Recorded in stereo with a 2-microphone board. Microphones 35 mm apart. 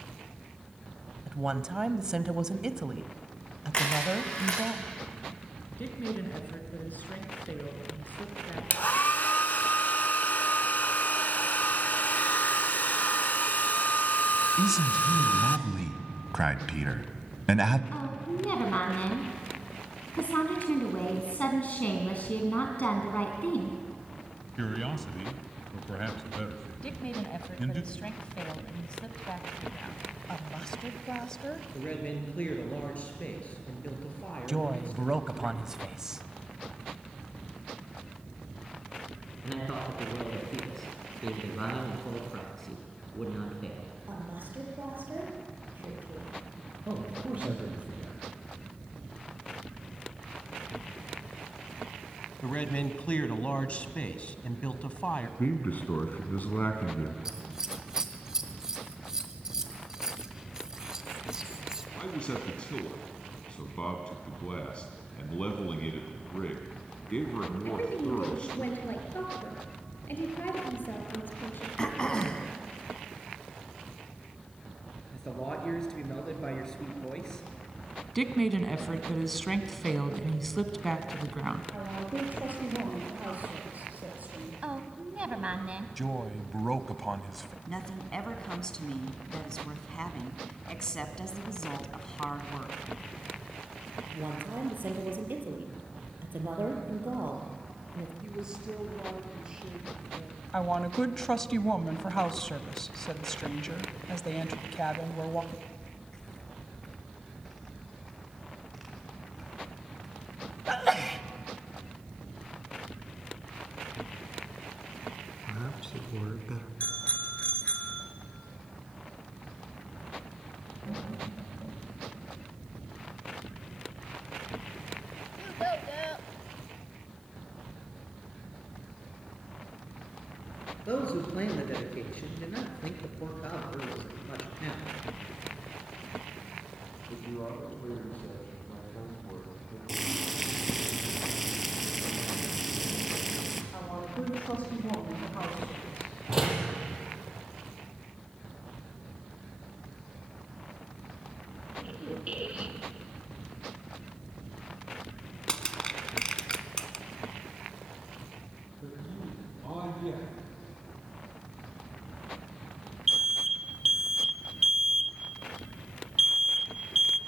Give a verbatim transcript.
At one time, the center was in Italy, at another in Gaul. Dick made an effort, but his strength failed, and he slipped back. Isn't he lovely? Cried Peter. And Ab... Oh, never mind then. Cassandra turned away with sudden shame lest she had not done the right thing. Curiosity, or perhaps a better thing. Dick made an effort, but his strength failed, and he slipped back to the ground. A mustard blaster? The red men cleared a large space and built a fire. Joy broke upon his face. And I thought that the world of Felix, being divine and full of prophecy, would not fail. A mustard blaster? Oh, of course I didn't forget. The red men cleared a large space and built a fire. Beam distortion is lacking here. I was at the tiller, so Bob took the blast and leveling it at the brig, gave her a more thorough... Everything went like clockwork, and he prided himself on his patience. Is the law yours to be melted by your sweet voice? Dick made an effort, but his strength failed, and he slipped back to the ground. Oh, never mind then. Joy broke upon his face. Nothing ever comes to me that is worth having, except as the result of hard work. One time the center was in Italy, at another in Gaul. And he was still white and shaken. I want a good, trusty woman for house service, said the stranger, as they entered the cabin where walking. Perhaps it were better. You go, girl. Those who planned the dedication did not think the poor cobbler was much help. Did you also clear yourself my transport? I want a good trusty woman in the house. Oh, yeah.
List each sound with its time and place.
1.3 s a woman speaking: 20° right (ahead or behind), 1.0 m
3.7 s a camera shutter: 25° left (ahead or behind), 9 m
5.8 s a woman speaking: 60° left (ahead or behind), 3.5 m
8.7 s a hair dryer: 65° left (ahead or behind), 0.9 m
14.6 s a man speaking: 15° right (ahead or behind), 1.2 m
17.9 s a woman speaking: 50° left (ahead or behind), 2.5 m
24.6 s a man speaking: 5° left (ahead or behind), 1.2 m
26.8 s a woman speaking: 35° left (ahead or behind), 1.6 m
30.3 s a woman speaking: 20° left (ahead or behind), 1.1 m
31.7 s a man speaking: 40° left (ahead or behind), 5 m
34.5 s a man speaking: 20° right (ahead or behind), 0.9 m
39.4 s a man speaking: 10° left (ahead or behind), 3 m
44.1 s a woman speaking: 65° right (ahead or behind), 7 m
46.9 s a man speaking: 40° right (ahead or behind), 6 m
52.4 s a man speaking: 40° left (ahead or behind), 1.5 m
55.4 s a man speaking: 55° left (ahead or behind), 2 m
57.2 s scissors: 20° right (ahead or behind), 1.7 m
62.0 s a man speaking: 35° left (ahead or behind), 1.8 m
67.7 s a woman speaking: 75° left (ahead or behind), 5 m
71.8 s throat clearing: 25° left (ahead or behind), 2 m
75.1 s a man speaking: 20° left (ahead or behind), 4 m
78.2 s a woman speaking: 5° left (ahead or behind), 1.9 m
81.7 s a woman speaking: 55° right (ahead or behind), 5.5 m
84.6 s a woman speaking: 40° right (ahead or behind), 1.4 m
86.0 s a man speaking: centre (ahead or behind), 1.0 m
87.7 s a woman speaking: 20° left (ahead or behind), 2 m
94.1 s a woman speaking: 75° right (ahead or behind), 4.5 m
98.2 s a woman speaking: 20° right (ahead or behind), 4 m
100.5 s a woman speaking: 10° left (ahead or behind), 1.0 m
105.5 s footsteps: 45° left (ahead or behind), 0.7 m; by 110.6 s 5° right (ahead or behind), 5 m
110.7 s a sneeze: 5° right (ahead or behind), 0.9 m
115.5 s a man speaking: 20° right (ahead or behind), 2.0 m
116.8 s a bicycle bell: 40° left (ahead or behind), 2.5 m
120.8 s laughter: 25° left (ahead or behind), 9 m
125.4 s a child speaking: 35° left (ahead or behind), 0.7 m
130.9 s a man speaking: 45° left (ahead or behind), 4 m
137.1 s a man speaking: 50° left (ahead or behind), 8.5 m
139.9 s boiling: 5° right (ahead or behind), 2.5 m
143.7 s a woman speaking: 45° left (ahead or behind), 9.5 m
146.3 s a door slam: 20° right (ahead or behind), 6 m
151.8 s a squeak: 40° right (ahead or behind), 2.5 m
155.5 s crushing: 25° left (ahead or behind), 1.2 m
158.8 s a man speaking: 30° right (ahead or behind), 8 m
163.1 s an alarm: 20° right (ahead or behind), 0.7 m